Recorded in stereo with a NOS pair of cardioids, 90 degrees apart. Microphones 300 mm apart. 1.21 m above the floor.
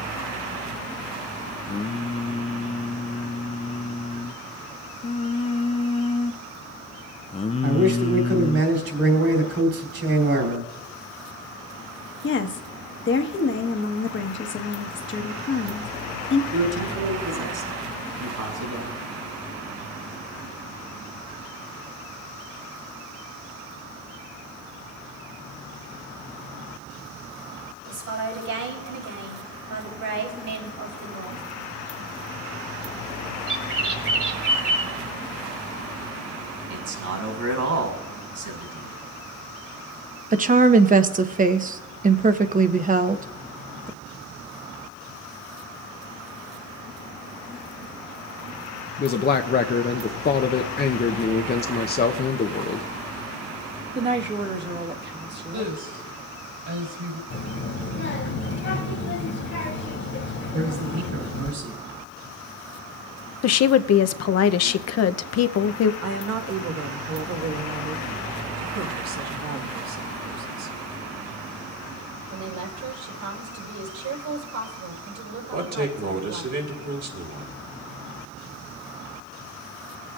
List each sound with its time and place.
1.7 s singing: 20° left, 0.6 m
7.6 s a man speaking: 50° right, 3.5 m
12.2 s a woman speaking: 40° left, 1.3 m
16.5 s a man speaking: 60° right, 5.5 m
27.9 s a woman speaking: 65° right, 4 m
33.5 s a bird: 45° right, 3 m
36.7 s a man speaking: 60° right, 5.5 m
40.3 s a woman speaking: 25° right, 1.0 m
49.0 s a man speaking: 35° left, 0.7 m
54.0 s a woman speaking: 35° right, 1.5 m
55.5 s a woman speaking: 60° right, 4 m
57.3 s a child speaking: 40° left, 1.8 m
60.5 s a man speaking: 60° right, 3.5 m
63.4 s a woman speaking: 55° left, 0.7 m
66.0 s a woman speaking: 60° right, 1.7 m
72.3 s a woman speaking: 70° right, 5.5 m
75.5 s a man speaking: 70° right, 3.5 m